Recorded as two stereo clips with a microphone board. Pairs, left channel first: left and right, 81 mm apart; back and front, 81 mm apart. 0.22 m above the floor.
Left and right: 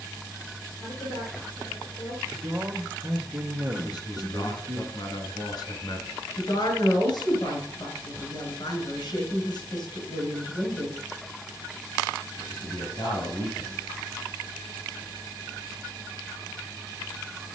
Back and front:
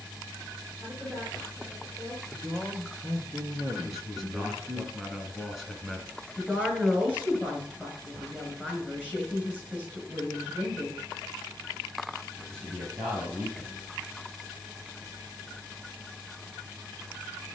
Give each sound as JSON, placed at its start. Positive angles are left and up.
{"t": 0.8, "sound": "a woman speaking", "azimuth_deg": 65, "distance_m": 4.5}
{"t": 2.3, "sound": "a man speaking", "azimuth_deg": -55, "distance_m": 2.5}
{"t": 3.8, "sound": "a man speaking", "azimuth_deg": 90, "distance_m": 2.0}
{"t": 6.4, "sound": "a woman speaking", "azimuth_deg": 70, "distance_m": 3.5}
{"t": 12.4, "sound": "a man speaking", "azimuth_deg": 75, "distance_m": 4.0}